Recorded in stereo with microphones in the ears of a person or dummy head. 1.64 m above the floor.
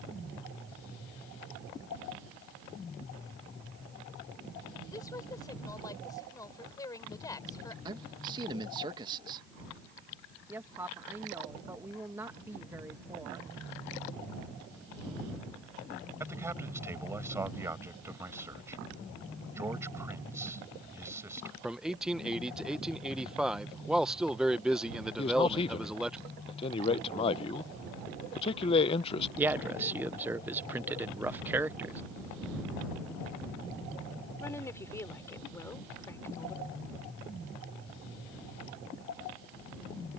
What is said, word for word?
This was the signal, like the signal for clearing the decks for... I've seen them in circuses. Yes, Papa, I know, but we will not be very poor. At the captain's table, I saw the object of my search. George Prince, his sister. From eighteen eighty to eighteen eighty-five, while still very busy in the development of his electric... At any rate, to my view, particularly interesting. The address, you observe, is printed in rough characters. Run in if you feel like it, Will.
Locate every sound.
4.9 s a woman speaking: 20° left (ahead or behind)
7.8 s a man speaking: 25° right (ahead or behind)
10.5 s a woman speaking: 10° right (ahead or behind)
16.2 s a man speaking: 15° right (ahead or behind)
21.6 s a man speaking: centre (ahead or behind)
25.2 s a man speaking: 30° left (ahead or behind)
29.4 s a man speaking: 10° right (ahead or behind)
34.4 s a woman speaking: 15° left (ahead or behind)